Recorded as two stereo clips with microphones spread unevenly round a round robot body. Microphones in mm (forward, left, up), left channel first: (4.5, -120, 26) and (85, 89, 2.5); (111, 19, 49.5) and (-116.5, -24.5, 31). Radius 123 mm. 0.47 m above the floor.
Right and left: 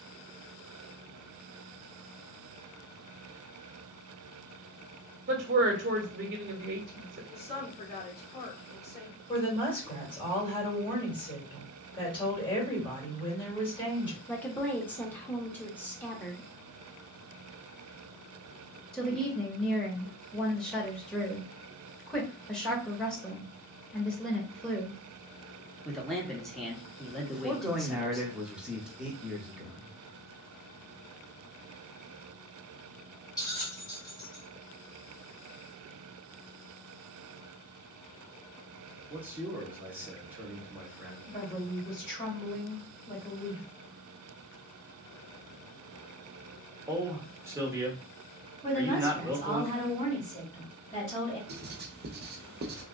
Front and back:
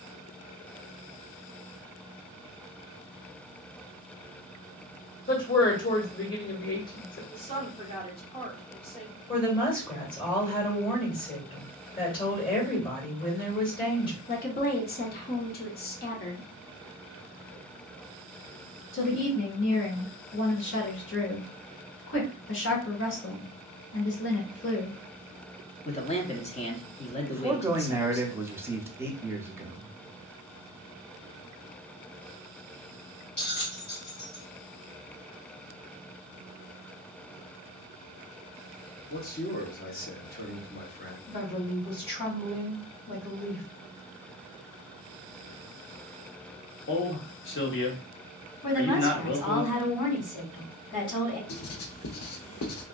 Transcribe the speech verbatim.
Such were towards the beginning of the eighteenth century. The sun forgot its part, they say. For the muskrats all had a warning signal that told everybody when there was danger. Like a blade sent home to its scabbard. Till the evening nearing, one of the shutters drew. Quick, a sharper rustling, and this linnet flew. With a lamp in his hand, he led the, the way to the foregoing narrative was received eight years ago. What's yours? I said, turning to my friend. Beverly was trembling like a leaf. Oh, Sylvia. For the muskrats all had a warning signal that told it.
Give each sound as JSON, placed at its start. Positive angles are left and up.
{"t": 5.3, "sound": "a woman speaking", "azimuth_deg": 40, "distance_m": 1.4}
{"t": 7.3, "sound": "a woman speaking", "azimuth_deg": -50, "distance_m": 1.2}
{"t": 9.3, "sound": "a woman speaking", "azimuth_deg": -40, "distance_m": 2.5}
{"t": 14.3, "sound": "a woman speaking", "azimuth_deg": -25, "distance_m": 0.9}
{"t": 18.9, "sound": "a woman speaking", "azimuth_deg": -20, "distance_m": 1.4}
{"t": 25.9, "sound": "a man speaking", "azimuth_deg": -10, "distance_m": 0.9}
{"t": 27.3, "sound": "a man speaking", "azimuth_deg": 135, "distance_m": 0.7}
{"t": 33.4, "sound": "a bell", "azimuth_deg": -35, "distance_m": 2.5}
{"t": 39.1, "sound": "a man speaking", "azimuth_deg": 5, "distance_m": 1.3}
{"t": 41.3, "sound": "a woman speaking", "azimuth_deg": -25, "distance_m": 1.9}
{"t": 46.9, "sound": "a man speaking", "azimuth_deg": 0, "distance_m": 1.2}
{"t": 48.6, "sound": "a woman speaking", "azimuth_deg": -35, "distance_m": 2.5}
{"t": 51.5, "sound": "writing", "azimuth_deg": 35, "distance_m": 0.7}